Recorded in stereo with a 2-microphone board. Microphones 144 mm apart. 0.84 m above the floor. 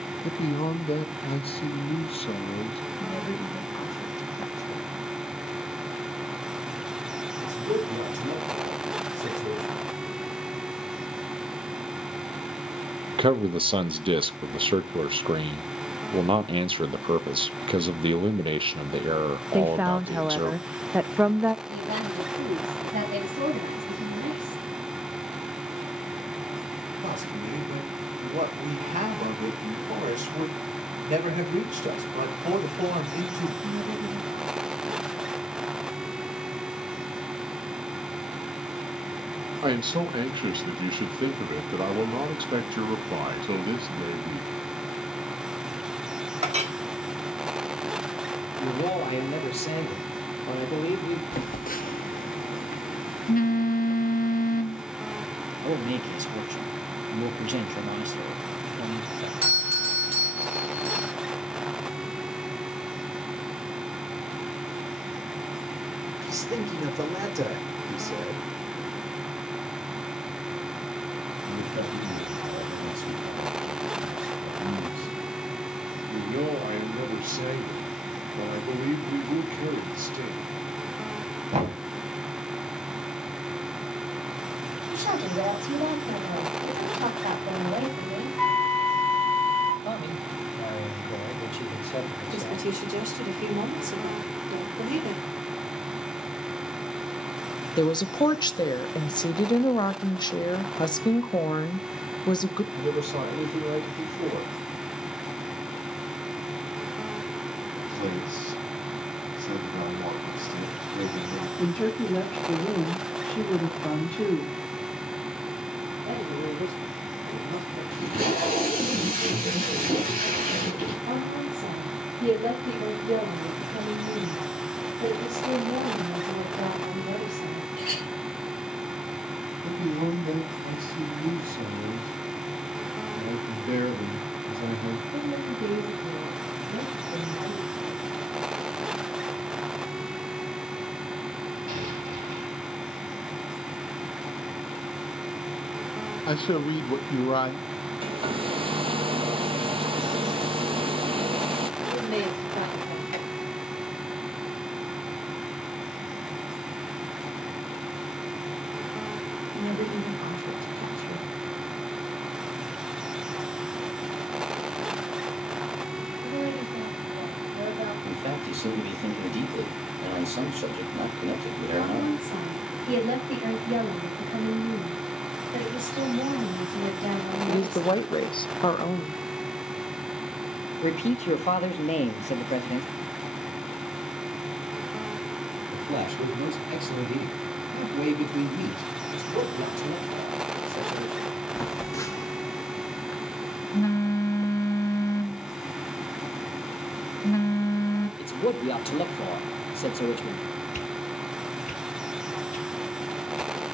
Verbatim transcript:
But beyond that, I see new sorrows never even uttered. Cover the sun's disk with a circular screen will not answer the purpose because of the illumination of the error. They all found, about the however, observer. that from that valuable proves that it is organized the human race. Possibly, but what we have of it in Horus would never have reached us, but for the form into never even. I am so anxious that you should think of it that I will not expect your reply till this day week. Your law I am never sanguine, but I believe we... I will make his fortune, and will present your monastery coin fed. He's thinking of the latter, he said. We have got news, however much we perish, must get news. You know I am never sanguine, but I believe we will carry the state. You shouting without too loud for a girl, but don't talk about going away from me. Tommy, Marion implored when she had settled herself. Just what you suggested a few moments ago. Don't believe it. There was a porch there, and seated in a rocking chair, husking corn, was a good... I never saw anything like it before. A place, said the brown walking stick, waving her. When Turkey left the room, she would have gone too. That is a little risky, but we must get... On one side, he had left the earth yellow with the coming moon, but it was still morning as he looked down on the other side. But beyond that, I see new sorrows, and I can bear them as I have... So many days of yore might have been invited to it. I shall read what you write. You were amazed to find it how. Never even offered to touch her. What the ladies want today? Whereabouts? In fact, you seem to be thinking deeply, and on some subject not connected with our own. On one side, he had left the earth yellow with the coming moon, but it was still morning as he went down on the other side. It is the white race, our own. Repeat your father's name, said the president. The flesh was most excellent eating, halfway between meat. It's what we ought to look for, said Sir Richard. It's wood we ought to look for, said Sir Richmond.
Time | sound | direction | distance
0.2 | a man speaking | 40° left (ahead or behind) | 0.8 m
3.0 | a woman speaking | 25° left (ahead or behind) | 1.2 m
7.4 | a man speaking | 60° right (ahead or behind) | 3 m
13.2 | a man speaking | 35° right (ahead or behind) | 0.6 m
19.5 | a woman speaking | 15° right (ahead or behind) | 0.6 m
21.6 | a woman speaking | 75° right (ahead or behind) | 7 m
27.0 | a man speaking | 60° right (ahead or behind) | 4.5 m
33.6 | a woman speaking | 60° right (ahead or behind) | 1.8 m
39.6 | a man speaking | 35° right (ahead or behind) | 1.3 m
46.4 | a clink | 50° right (ahead or behind) | 1.5 m
48.6 | a man speaking | 45° left (ahead or behind) | 2 m
51.3 | a phone buzzing | 75° left (ahead or behind) | 0.8 m
55.6 | a man speaking | 60° right (ahead or behind) | 1.1 m
59.4 | a doorbell | 40° right (ahead or behind) | 2.5 m
66.2 | a man speaking | 25° right (ahead or behind) | 2.5 m
71.5 | a man speaking | 80° right | 6 m
76.1 | a man speaking | 70° right (ahead or behind) | 2.5 m
81.5 | knocking | 50° right (ahead or behind) | 3 m
84.9 | a woman speaking | 65° right (ahead or behind) | 5.5 m
88.4 | a flute | 10° left (ahead or behind) | 2.5 m
89.8 | a man speaking | 40° left (ahead or behind) | 3.5 m
92.3 | a woman speaking | 65° right (ahead or behind) | 3 m
97.8 | a woman speaking | 30° left (ahead or behind) | 0.8 m
102.7 | a man speaking | 45° right (ahead or behind) | 3.5 m
107.8 | a man speaking | 65° right (ahead or behind) | 5.5 m
111.6 | a woman speaking | 10° left (ahead or behind) | 1.6 m
116.0 | a man speaking | 70° right (ahead or behind) | 6.5 m
117.9 | tape being pulled | 80° right | 7 m
121.1 | a woman speaking | 65° right (ahead or behind) | 3.5 m
127.8 | a clink | 90° right | 5.5 m
129.6 | a man speaking | 85° right | 3.5 m
135.1 | a woman speaking | 85° right | 4.5 m
141.7 | an explosion | 70° right (ahead or behind) | 4 m
146.3 | a man speaking | 35° left (ahead or behind) | 0.6 m
148.0 | a hair dryer | 40° right (ahead or behind) | 0.5 m
151.8 | a woman speaking | 85° right | 7 m
153.1 | tapping | 85° right | 7.5 m
159.5 | a woman speaking | 80° right | 3 m
166.2 | a woman speaking | 85° right | 4.5 m
168.0 | a man speaking | 50° right (ahead or behind) | 3.5 m
171.8 | a woman speaking | 70° right (ahead or behind) | 4.5 m
177.5 | a woman speaking | 35° left (ahead or behind) | 0.6 m
180.8 | a man speaking | 50° left (ahead or behind) | 1.2 m
185.7 | a man speaking | 75° right (ahead or behind) | 7 m
189.1 | a man speaking | 80° right | 7 m
191.6 | a phone buzzing | 20° left (ahead or behind) | 0.9 m
198.2 | a man speaking | 40° left (ahead or behind) | 1.3 m
200.7 | a whoosh | 60° left (ahead or behind) | 2.5 m